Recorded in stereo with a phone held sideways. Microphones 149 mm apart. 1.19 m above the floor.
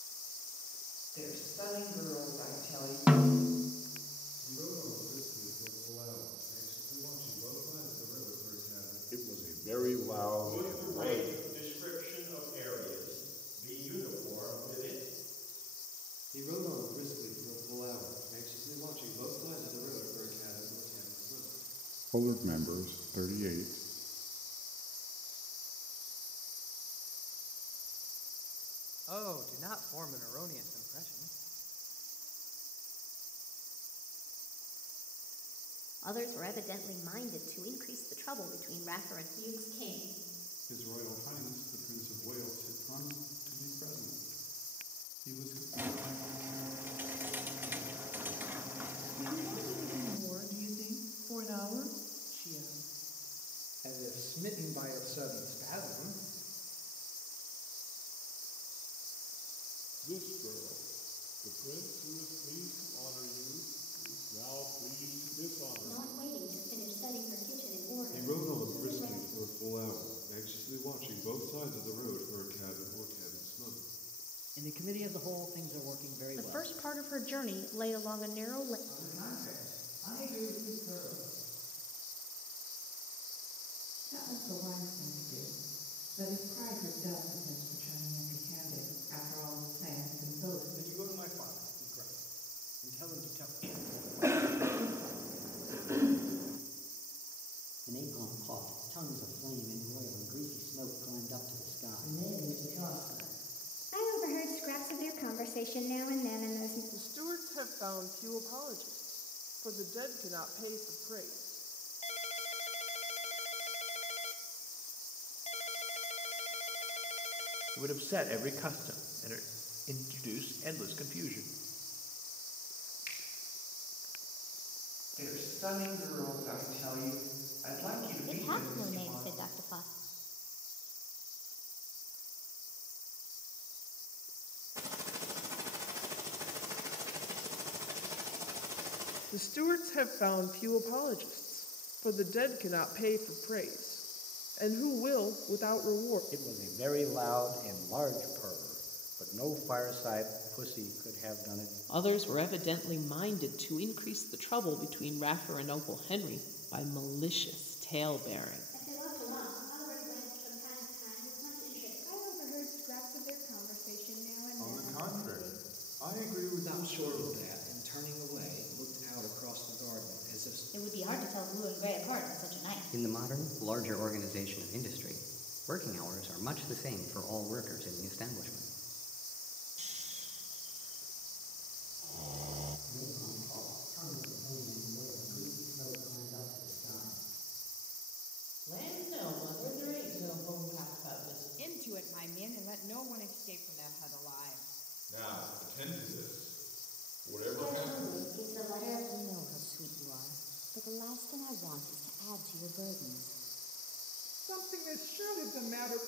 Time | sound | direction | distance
1.1 | a woman speaking | 30° left (ahead or behind) | 5 m
3.1 | a snare drum | 5° right (ahead or behind) | 0.8 m
4.4 | a man speaking | 35° right (ahead or behind) | 5 m
9.1 | a man speaking | 5° left (ahead or behind) | 1.8 m
10.4 | a man speaking | 75° right (ahead or behind) | 8.5 m
16.3 | a man speaking | 55° right (ahead or behind) | 3 m
22.1 | a man speaking | 70° right (ahead or behind) | 0.5 m
29.1 | a man speaking | centre (ahead or behind) | 0.7 m
36.0 | a woman speaking | 15° left (ahead or behind) | 0.9 m
39.4 | a woman speaking | 30° right (ahead or behind) | 4 m
40.7 | a man speaking | 65° left (ahead or behind) | 1.8 m
45.7 | a squeak | 15° right (ahead or behind) | 0.6 m
49.2 | a woman speaking | 15° right (ahead or behind) | 1.9 m
53.8 | a man speaking | 65° right (ahead or behind) | 1.9 m
60.0 | a man speaking | 35° left (ahead or behind) | 1.4 m
65.8 | a woman speaking | 45° left (ahead or behind) | 3.5 m
68.1 | a man speaking | 55° left (ahead or behind) | 1.9 m
74.6 | a man speaking | 60° right (ahead or behind) | 1.2 m
76.4 | a woman speaking | 10° left (ahead or behind) | 1.1 m
78.9 | a man speaking | 5° right (ahead or behind) | 9 m
84.1 | a woman speaking | 85° right | 9 m
90.7 | a man speaking | 45° right (ahead or behind) | 2.5 m
93.6 | a cough | 20° right (ahead or behind) | 0.5 m
97.9 | a man speaking | 40° right (ahead or behind) | 2.0 m
102.0 | a man speaking | 55° right (ahead or behind) | 6.5 m
103.9 | a woman speaking | 75° left (ahead or behind) | 1.6 m
106.9 | a woman speaking | 30° right (ahead or behind) | 0.8 m
112.0 | a ringtone | 50° left (ahead or behind) | 0.5 m
117.8 | a man speaking | 15° right (ahead or behind) | 1.1 m
123.1 | a finger snap | 80° left | 2.5 m
125.2 | a woman speaking | 10° right (ahead or behind) | 8 m
128.3 | a woman speaking | 35° left (ahead or behind) | 1.0 m
134.8 | typing on a keyboard | 20° right (ahead or behind) | 1.7 m
139.3 | a woman speaking | 80° left | 0.5 m
146.3 | a man speaking | 10° right (ahead or behind) | 1.2 m
151.9 | a woman speaking | 45° left (ahead or behind) | 0.6 m
158.7 | a woman speaking | 65° left (ahead or behind) | 4.5 m
162.1 | a woman speaking | 85° left | 1.6 m
164.6 | a man speaking | 25° right (ahead or behind) | 2.5 m
166.7 | a man speaking | 75° right (ahead or behind) | 2 m
170.7 | a woman speaking | 40° left (ahead or behind) | 1.8 m
172.9 | a man speaking | centre (ahead or behind) | 1.2 m
179.8 | snoring | 50° right (ahead or behind) | 0.6 m
182.9 | a man speaking | 25° left (ahead or behind) | 9 m
188.7 | a woman speaking | 40° left (ahead or behind) | 5 m
191.6 | a woman speaking | 50° left (ahead or behind) | 1.2 m
195.1 | a man speaking | 55° right (ahead or behind) | 3.5 m
197.6 | a woman speaking | 20° right (ahead or behind) | 7 m
199.1 | a woman speaking | 30° right (ahead or behind) | 1.2 m
204.4 | a woman speaking | 80° right | 0.7 m